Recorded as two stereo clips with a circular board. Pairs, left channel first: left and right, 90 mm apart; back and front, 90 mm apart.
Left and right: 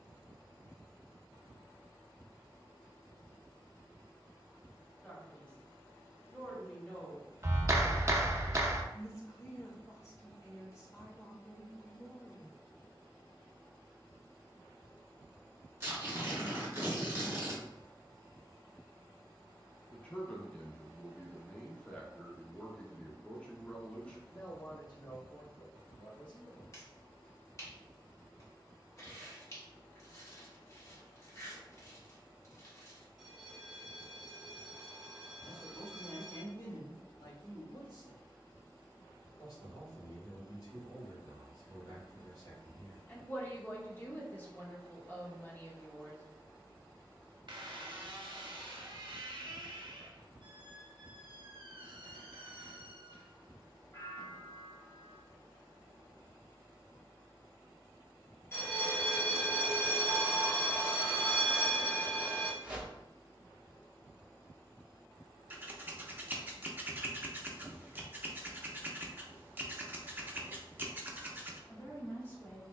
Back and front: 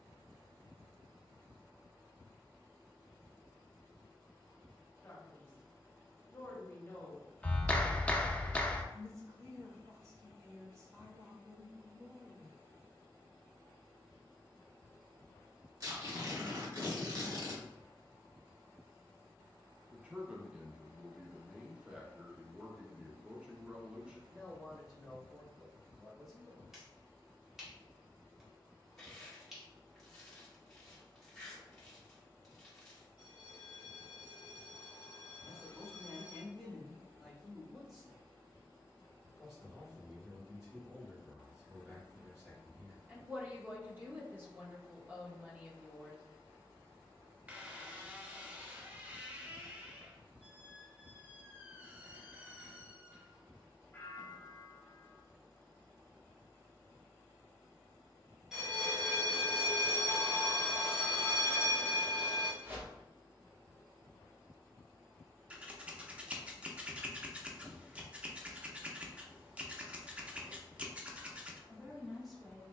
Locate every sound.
5.0 s a man speaking: 150° left, 1.4 m
7.4 s a clap: 115° right, 0.5 m
8.9 s a woman speaking: 45° left, 1.2 m
15.8 s tearing paper: 30° right, 1.7 m
19.9 s a man speaking: 40° left, 0.6 m
24.3 s a man speaking: 90° left, 1.7 m
26.7 s a finger snap: 80° left, 1.2 m
29.0 s crushing: 95° left, 1.6 m
33.2 s a bell: straight behind, 0.8 m
35.4 s a man speaking: 85° left, 1.9 m
39.4 s a man speaking: 75° left, 2.0 m
43.1 s a woman speaking: 45° left, 1.0 m
47.5 s a squeak: 70° right, 0.8 m
53.9 s a bell: 110° left, 1.6 m
58.5 s a bell: 80° left, 1.0 m
62.6 s a whoosh: 30° right, 0.9 m
65.5 s scissors: 55° right, 0.6 m
71.7 s a woman speaking: 85° left, 0.7 m